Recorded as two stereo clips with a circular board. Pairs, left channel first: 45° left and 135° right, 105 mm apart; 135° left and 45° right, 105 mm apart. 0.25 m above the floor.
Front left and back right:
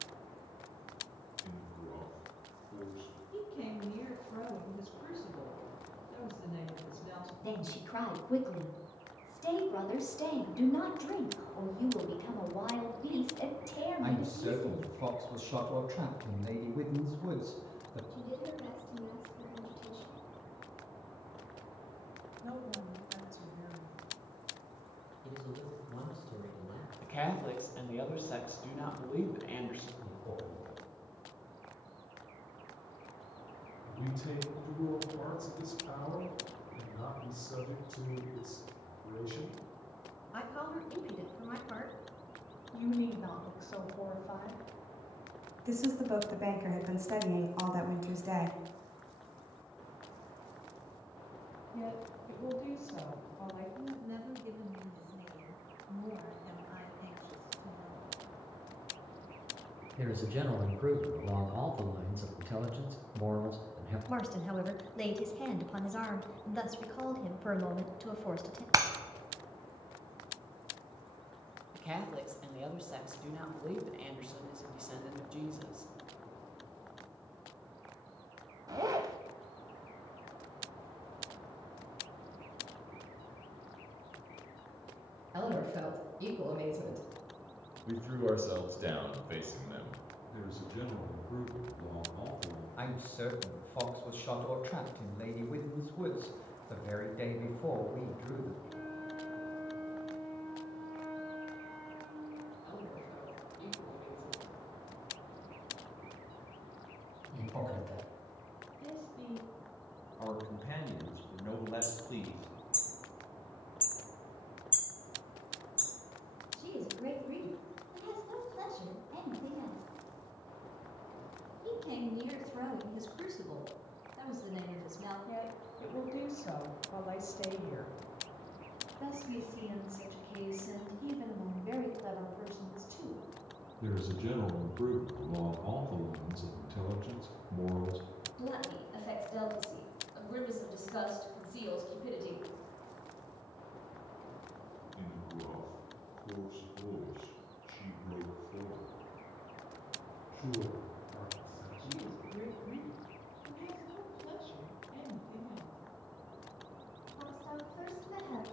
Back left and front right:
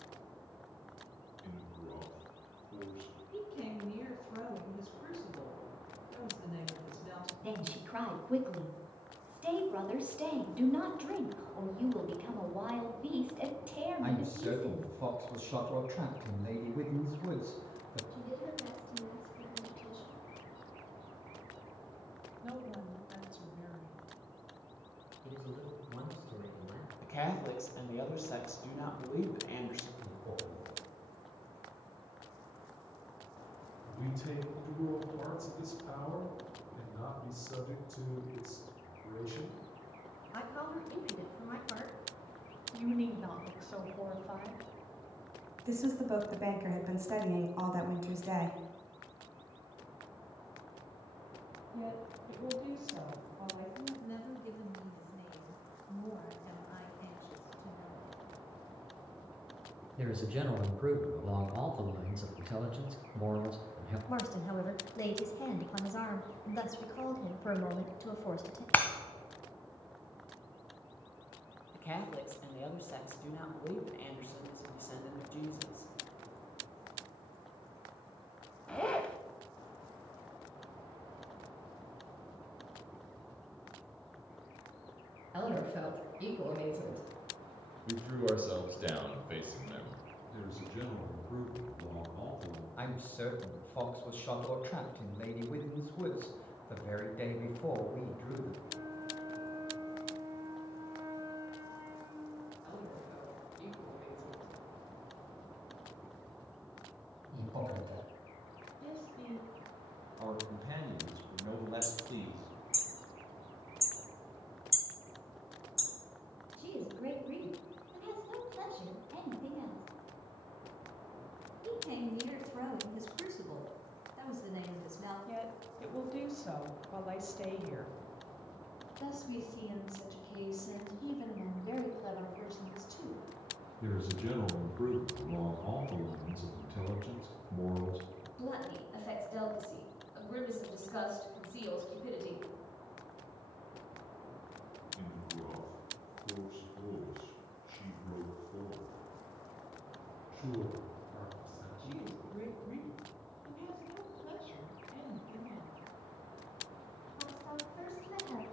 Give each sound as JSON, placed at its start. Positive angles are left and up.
{"t": 1.4, "sound": "a man speaking", "azimuth_deg": 65, "distance_m": 4.0}
{"t": 3.3, "sound": "a woman speaking", "azimuth_deg": 55, "distance_m": 3.5}
{"t": 7.4, "sound": "a woman speaking", "azimuth_deg": 25, "distance_m": 1.3}
{"t": 14.0, "sound": "a man speaking", "azimuth_deg": -95, "distance_m": 1.4}
{"t": 18.1, "sound": "a woman speaking", "azimuth_deg": 60, "distance_m": 4.0}
{"t": 22.4, "sound": "a woman speaking", "azimuth_deg": -110, "distance_m": 1.2}
{"t": 25.2, "sound": "a man speaking", "azimuth_deg": 25, "distance_m": 3.0}
{"t": 27.0, "sound": "a woman speaking", "azimuth_deg": 105, "distance_m": 1.1}
{"t": 30.0, "sound": "a man speaking", "azimuth_deg": 10, "distance_m": 2.5}
{"t": 33.9, "sound": "a man speaking", "azimuth_deg": 80, "distance_m": 4.0}
{"t": 40.3, "sound": "a woman speaking", "azimuth_deg": 105, "distance_m": 1.2}
{"t": 42.7, "sound": "a woman speaking", "azimuth_deg": 35, "distance_m": 1.1}
{"t": 45.6, "sound": "a woman speaking", "azimuth_deg": -90, "distance_m": 1.2}
{"t": 51.7, "sound": "a woman speaking", "azimuth_deg": -10, "distance_m": 2.5}
{"t": 53.8, "sound": "a woman speaking", "azimuth_deg": 180, "distance_m": 1.4}
{"t": 60.0, "sound": "a man speaking", "azimuth_deg": -105, "distance_m": 1.0}
{"t": 64.1, "sound": "a woman speaking", "azimuth_deg": 130, "distance_m": 1.0}
{"t": 68.7, "sound": "breaking glass", "azimuth_deg": -160, "distance_m": 0.8}
{"t": 71.7, "sound": "a woman speaking", "azimuth_deg": 160, "distance_m": 0.9}
{"t": 78.7, "sound": "a zipper", "azimuth_deg": -150, "distance_m": 0.7}
{"t": 85.3, "sound": "a woman speaking", "azimuth_deg": -110, "distance_m": 1.5}
{"t": 87.9, "sound": "a man speaking", "azimuth_deg": -100, "distance_m": 1.1}
{"t": 90.3, "sound": "a man speaking", "azimuth_deg": 80, "distance_m": 3.0}
{"t": 92.8, "sound": "a man speaking", "azimuth_deg": 90, "distance_m": 1.1}
{"t": 98.6, "sound": "a flute", "azimuth_deg": -30, "distance_m": 1.1}
{"t": 102.6, "sound": "a woman speaking", "azimuth_deg": 45, "distance_m": 4.0}
{"t": 107.3, "sound": "a man speaking", "azimuth_deg": -45, "distance_m": 2.5}
{"t": 108.8, "sound": "a woman speaking", "azimuth_deg": 60, "distance_m": 3.0}
{"t": 110.2, "sound": "a man speaking", "azimuth_deg": -10, "distance_m": 1.4}
{"t": 111.8, "sound": "hammering", "azimuth_deg": 45, "distance_m": 1.2}
{"t": 116.6, "sound": "a woman speaking", "azimuth_deg": -105, "distance_m": 1.3}
{"t": 121.6, "sound": "a woman speaking", "azimuth_deg": -100, "distance_m": 1.8}
{"t": 125.3, "sound": "a woman speaking", "azimuth_deg": 45, "distance_m": 1.1}
{"t": 129.0, "sound": "a woman speaking", "azimuth_deg": 170, "distance_m": 1.7}
{"t": 133.8, "sound": "a man speaking", "azimuth_deg": -115, "distance_m": 1.6}
{"t": 138.4, "sound": "a woman speaking", "azimuth_deg": 70, "distance_m": 3.0}
{"t": 145.0, "sound": "a man speaking", "azimuth_deg": 85, "distance_m": 3.5}
{"t": 150.3, "sound": "a man speaking", "azimuth_deg": 15, "distance_m": 1.5}
{"t": 151.8, "sound": "a woman speaking", "azimuth_deg": 60, "distance_m": 2.5}
{"t": 157.2, "sound": "a woman speaking", "azimuth_deg": 75, "distance_m": 1.8}